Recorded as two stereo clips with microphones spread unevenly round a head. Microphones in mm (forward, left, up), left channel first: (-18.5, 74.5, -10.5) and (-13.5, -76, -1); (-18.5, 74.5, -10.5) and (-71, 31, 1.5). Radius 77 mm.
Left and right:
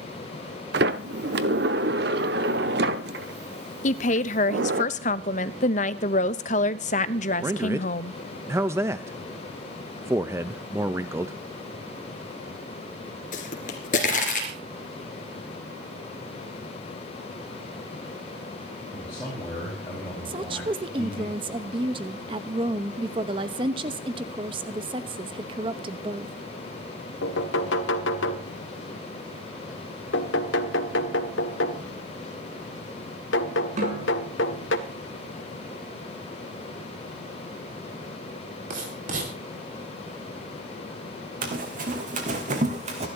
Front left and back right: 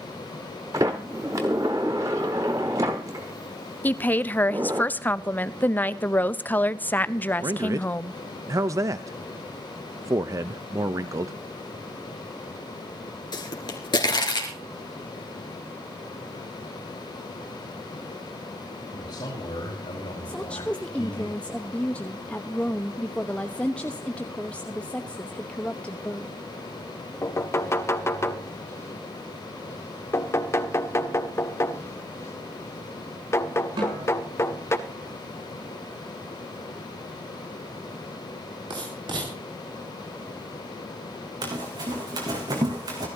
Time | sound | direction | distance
0.7 | a sliding door | 85° right | 1.0 m
3.8 | a woman speaking | 85° left | 0.7 m
7.4 | a man speaking | 155° right | 0.6 m
13.3 | a pop | 50° left | 2.5 m
18.9 | a man speaking | 15° left | 5 m
20.2 | a woman speaking | 30° right | 0.9 m
27.2 | knocking | 90° left | 1.8 m
33.8 | a snare drum | 130° right | 7.5 m
38.7 | writing | 125° right | 4.5 m
41.4 | running footsteps | 115° right | 3 m